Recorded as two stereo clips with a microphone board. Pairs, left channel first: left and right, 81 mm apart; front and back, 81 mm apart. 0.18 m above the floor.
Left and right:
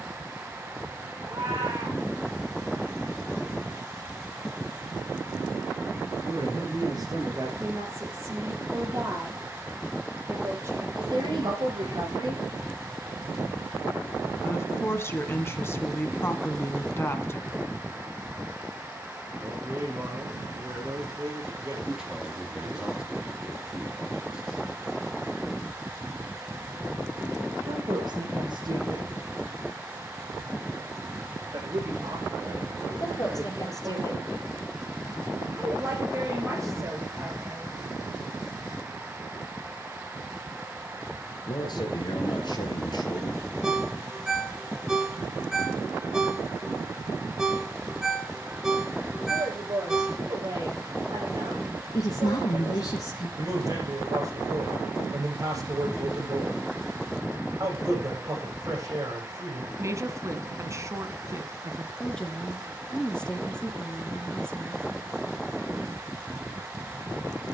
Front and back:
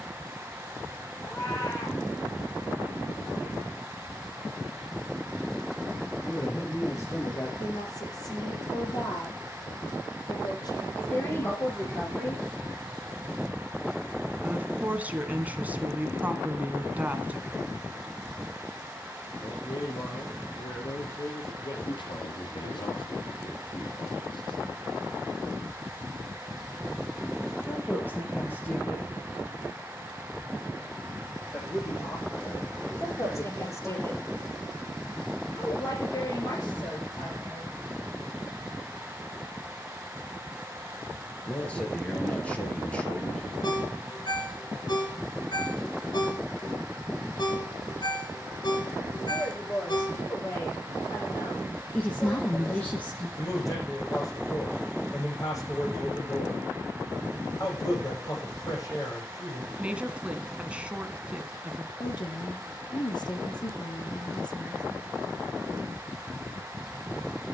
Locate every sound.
1.2 s a cat meowing: 55° right, 6 m
6.1 s a man speaking: 45° right, 5.5 m
7.6 s a woman speaking: 35° right, 6.5 m
10.9 s a woman speaking: 60° right, 6 m
14.4 s a woman speaking: 125° left, 1.9 m
19.4 s a man speaking: 35° right, 4.5 m
21.9 s a man speaking: 10° right, 4.5 m
27.7 s a woman speaking: 65° right, 6.5 m
31.5 s a man speaking: 60° right, 8.5 m
33.0 s a woman speaking: 55° left, 5.5 m
35.5 s a woman speaking: 40° right, 3.5 m
41.5 s a man speaking: 75° left, 3 m
43.6 s a ringtone: 10° right, 2 m
49.3 s a woman speaking: 60° right, 8.5 m
51.9 s a woman speaking: 70° left, 1.9 m
53.4 s a man speaking: 45° right, 9 m
59.8 s a woman speaking: 110° right, 1.6 m
62.0 s a woman speaking: 10° left, 2.5 m